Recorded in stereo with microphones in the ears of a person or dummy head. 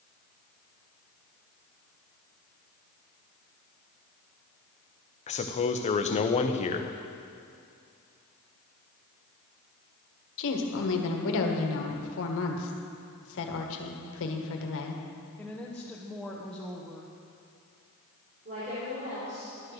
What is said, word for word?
I suppose there is no one here? "Jean's only been a widow, you know, four months," said Archie, pleading for delay. In an instant more it was over. Like everyone else,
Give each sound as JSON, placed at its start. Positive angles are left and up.
{"t": 5.3, "sound": "a man speaking", "side_deg": 30, "distance_m": 0.8}
{"t": 10.4, "sound": "a woman speaking", "side_deg": 70, "distance_m": 1.4}
{"t": 15.4, "sound": "a woman speaking", "side_deg": 5, "distance_m": 1.1}
{"t": 18.4, "sound": "a woman speaking", "side_deg": -55, "distance_m": 3.5}